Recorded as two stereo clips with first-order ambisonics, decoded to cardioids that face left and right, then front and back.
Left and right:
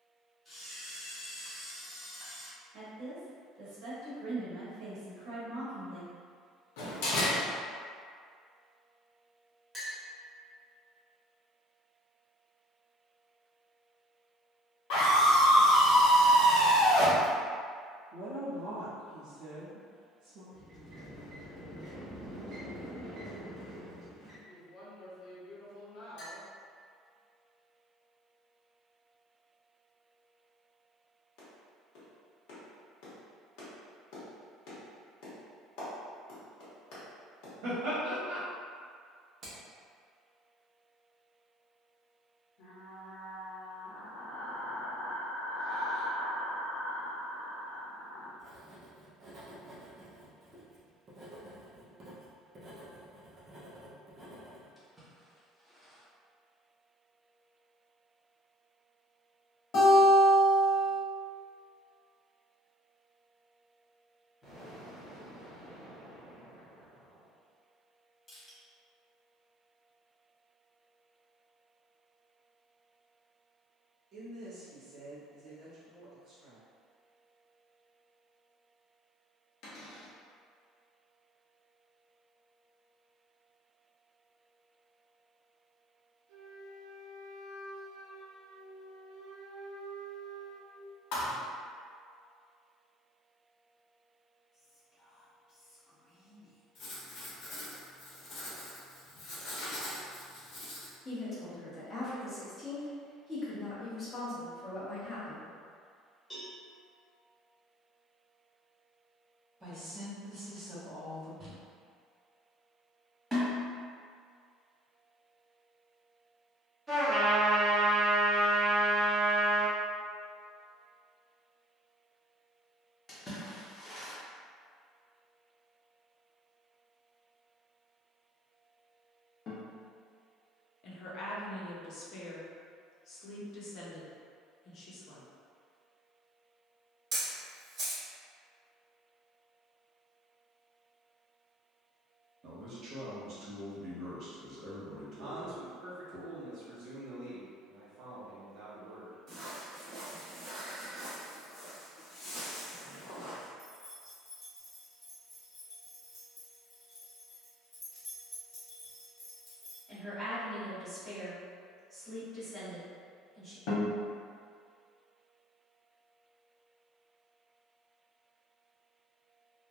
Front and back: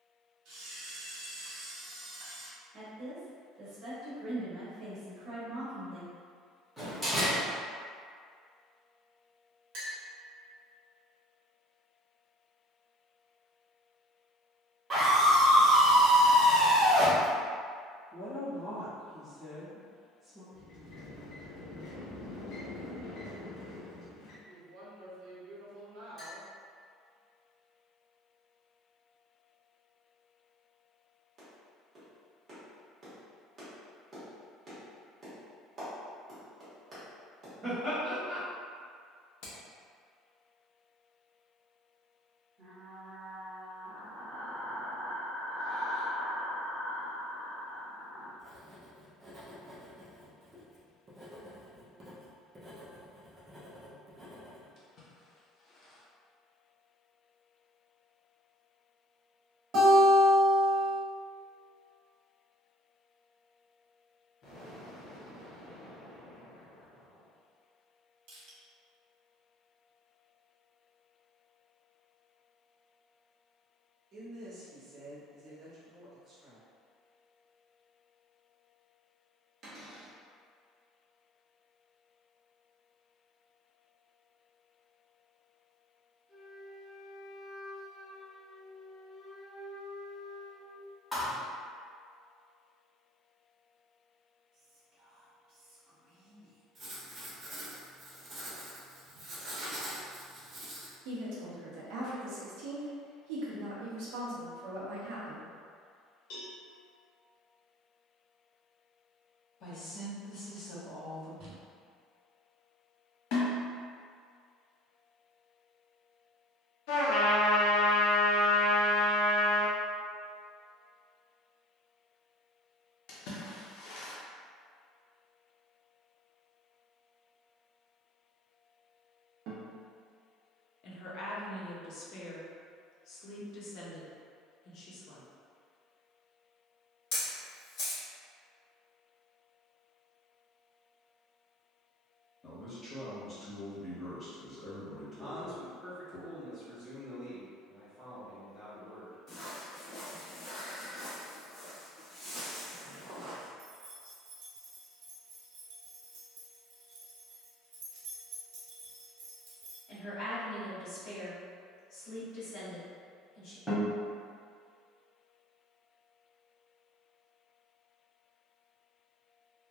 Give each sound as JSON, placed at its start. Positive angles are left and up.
{"t": 0.5, "sound": "a camera shutter", "azimuth_deg": 170, "distance_m": 1.3}
{"t": 2.7, "sound": "a woman speaking", "azimuth_deg": -120, "distance_m": 0.9}
{"t": 6.8, "sound": "a door slam", "azimuth_deg": 95, "distance_m": 0.8}
{"t": 9.7, "sound": "a clink", "azimuth_deg": -170, "distance_m": 0.9}
{"t": 14.9, "sound": "a scream", "azimuth_deg": 115, "distance_m": 1.0}
{"t": 18.1, "sound": "a woman speaking", "azimuth_deg": -85, "distance_m": 1.2}
{"t": 20.5, "sound": "a sliding door", "azimuth_deg": -15, "distance_m": 1.1}
{"t": 24.5, "sound": "a woman speaking", "azimuth_deg": 150, "distance_m": 0.7}
{"t": 26.2, "sound": "a clink", "azimuth_deg": 115, "distance_m": 1.5}
{"t": 31.4, "sound": "a clap", "azimuth_deg": 115, "distance_m": 1.1}
{"t": 37.6, "sound": "laughter", "azimuth_deg": -115, "distance_m": 0.9}
{"t": 39.4, "sound": "hammering", "azimuth_deg": -25, "distance_m": 0.8}
{"t": 42.6, "sound": "frying", "azimuth_deg": 105, "distance_m": 0.9}
{"t": 48.4, "sound": "writing", "azimuth_deg": -125, "distance_m": 0.6}
{"t": 54.8, "sound": "a splash", "azimuth_deg": -10, "distance_m": 0.6}
{"t": 59.7, "sound": "a guitar", "azimuth_deg": 135, "distance_m": 1.3}
{"t": 64.4, "sound": "an explosion", "azimuth_deg": 15, "distance_m": 1.0}
{"t": 68.3, "sound": "crushing", "azimuth_deg": 170, "distance_m": 1.1}
{"t": 74.1, "sound": "a woman speaking", "azimuth_deg": -130, "distance_m": 0.9}
{"t": 79.6, "sound": "a cupboard door", "azimuth_deg": 125, "distance_m": 0.7}
{"t": 86.3, "sound": "a flute", "azimuth_deg": -85, "distance_m": 0.6}
{"t": 91.1, "sound": "a thud", "azimuth_deg": 85, "distance_m": 0.6}
{"t": 94.5, "sound": "whispering", "azimuth_deg": 145, "distance_m": 1.0}
{"t": 96.8, "sound": "writing", "azimuth_deg": 125, "distance_m": 0.9}
{"t": 101.0, "sound": "a woman speaking", "azimuth_deg": 160, "distance_m": 0.9}
{"t": 106.3, "sound": "a cowbell", "azimuth_deg": 5, "distance_m": 1.0}
{"t": 109.6, "sound": "a woman speaking", "azimuth_deg": 0, "distance_m": 1.2}
{"t": 111.4, "sound": "crumpling", "azimuth_deg": -150, "distance_m": 0.6}
{"t": 113.3, "sound": "a snare drum", "azimuth_deg": -5, "distance_m": 1.5}
{"t": 116.9, "sound": "a trumpet", "azimuth_deg": -10, "distance_m": 0.7}
{"t": 123.1, "sound": "a splash", "azimuth_deg": 15, "distance_m": 0.8}
{"t": 129.5, "sound": "a guitar", "azimuth_deg": 150, "distance_m": 0.8}
{"t": 130.8, "sound": "a woman speaking", "azimuth_deg": 45, "distance_m": 0.7}
{"t": 137.1, "sound": "a camera shutter", "azimuth_deg": -30, "distance_m": 1.3}
{"t": 142.4, "sound": "a man speaking", "azimuth_deg": -65, "distance_m": 0.9}
{"t": 145.2, "sound": "a man speaking", "azimuth_deg": -95, "distance_m": 0.6}
{"t": 149.3, "sound": "footsteps", "azimuth_deg": -50, "distance_m": 1.5}
{"t": 153.6, "sound": "keys jangling", "azimuth_deg": 165, "distance_m": 1.4}
{"t": 159.9, "sound": "a woman speaking", "azimuth_deg": 0, "distance_m": 1.5}
{"t": 163.7, "sound": "a guitar", "azimuth_deg": 85, "distance_m": 1.0}